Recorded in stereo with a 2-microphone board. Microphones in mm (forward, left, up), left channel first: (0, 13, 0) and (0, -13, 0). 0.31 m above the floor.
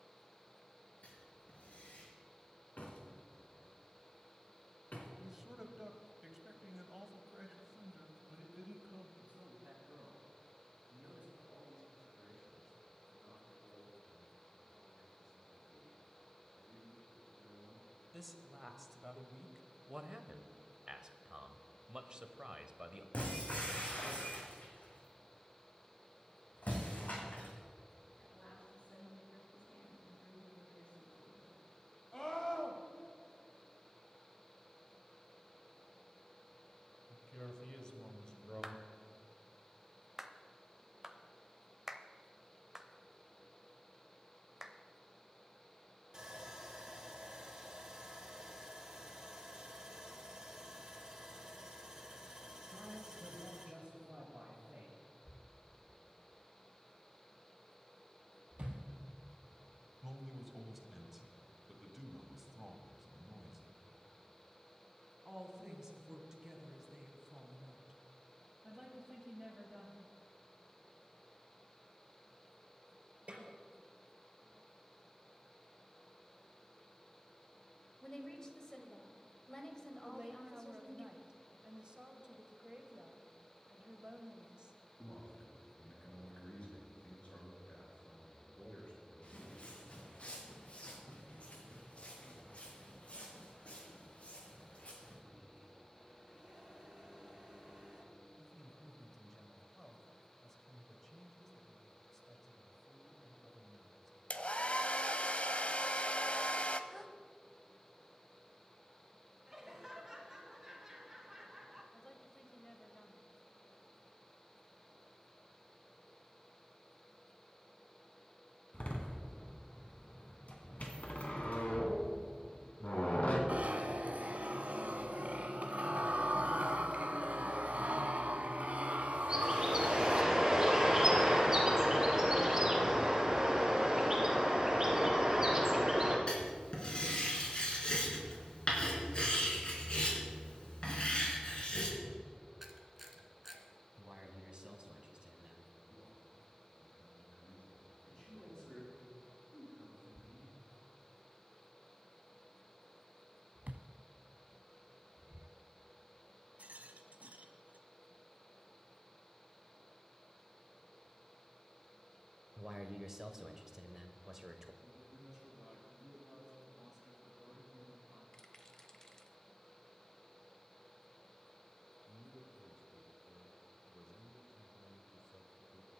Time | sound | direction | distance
1.0 | writing | 65° left (ahead or behind) | 5.5 m
2.8 | a door slam | 70° left (ahead or behind) | 2 m
5.2 | a man speaking | 15° right (ahead or behind) | 1.4 m
9.2 | a man speaking | 65° right (ahead or behind) | 3 m
11.4 | a man speaking | 5° left (ahead or behind) | 5.5 m
18.1 | a woman speaking | centre (ahead or behind) | 1.2 m
19.9 | a man speaking | 30° right (ahead or behind) | 1.0 m
23.1 | breaking glass | 80° left | 3.5 m
28.2 | a woman speaking | 55° left (ahead or behind) | 6.5 m
32.1 | a scream | 20° left (ahead or behind) | 1.6 m
37.1 | a man speaking | 30° left (ahead or behind) | 1.7 m
38.6 | a clap | 15° right (ahead or behind) | 0.8 m
41.0 | a clap | 20° right (ahead or behind) | 0.9 m
46.1 | sawing | 25° right (ahead or behind) | 3.5 m
52.6 | a man speaking | 55° right (ahead or behind) | 4 m
55.2 | a thud | 45° right (ahead or behind) | 4 m
60.0 | a man speaking | 5° right (ahead or behind) | 1.7 m
65.2 | a woman speaking | 25° right (ahead or behind) | 2.5 m
68.6 | a woman speaking | 5° right (ahead or behind) | 1.6 m
73.3 | a snare drum | 60° right (ahead or behind) | 4.5 m
78.0 | a woman speaking | 25° left (ahead or behind) | 1.7 m
80.0 | a woman speaking | 40° right (ahead or behind) | 1.4 m
85.0 | a man speaking | 50° left (ahead or behind) | 5 m
89.2 | footsteps | 50° left (ahead or behind) | 3.5 m
95.2 | a microwave | 25° right (ahead or behind) | 6.5 m
98.4 | a man speaking | 10° left (ahead or behind) | 1.7 m
104.3 | a hair dryer | 55° left (ahead or behind) | 0.7 m
106.9 | a gasp | 15° left (ahead or behind) | 0.9 m
109.5 | laughter | 20° right (ahead or behind) | 3 m
111.9 | a woman speaking | 25° left (ahead or behind) | 1.2 m
118.7 | a door slam | 65° left (ahead or behind) | 2.5 m
123.5 | a zipper | 70° right (ahead or behind) | 1.0 m
129.3 | a bird | 20° right (ahead or behind) | 3 m
136.3 | writing | 40° left (ahead or behind) | 3.5 m
142.6 | a camera shutter | 10° right (ahead or behind) | 1.7 m
143.9 | a man speaking | 40° right (ahead or behind) | 2 m
145.9 | a man speaking | 70° left (ahead or behind) | 5 m
148.1 | a man speaking | 30° left (ahead or behind) | 6.5 m
150.2 | a thud | 80° right | 0.6 m
156.6 | a rattle | 75° right (ahead or behind) | 0.7 m
162.6 | a man speaking | 20° right (ahead or behind) | 0.9 m
164.8 | a man speaking | 10° right (ahead or behind) | 4.5 m
168.3 | a rattle | 20° left (ahead or behind) | 1.0 m
172.1 | a man speaking | 20° left (ahead or behind) | 0.9 m